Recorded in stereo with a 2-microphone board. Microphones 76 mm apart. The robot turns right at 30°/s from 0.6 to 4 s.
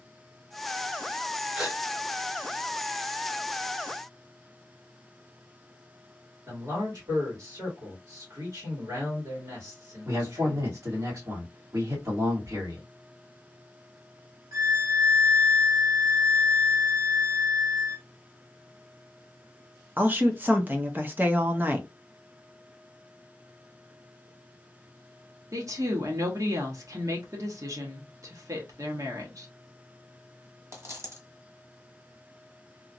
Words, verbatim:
Some large birds circled, screeching round their nests in the We have four minutes to the next one. We hit the long period. I'll shoot something if I stay all night. They two and nobody else can make the decision to fit their marriage.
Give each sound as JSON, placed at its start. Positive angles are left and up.
{"t": 1.6, "sound": "a gasp", "side_deg": -10, "distance_m": 1.6}
{"t": 6.5, "sound": "a man speaking", "side_deg": -55, "distance_m": 1.9}
{"t": 10.1, "sound": "a man speaking", "side_deg": -50, "distance_m": 2.0}
{"t": 14.5, "sound": "a violin", "side_deg": -60, "distance_m": 1.9}
{"t": 20.0, "sound": "a woman speaking", "side_deg": -30, "distance_m": 0.6}
{"t": 25.5, "sound": "a woman speaking", "side_deg": -50, "distance_m": 1.1}
{"t": 30.7, "sound": "a dropped coin", "side_deg": -40, "distance_m": 1.2}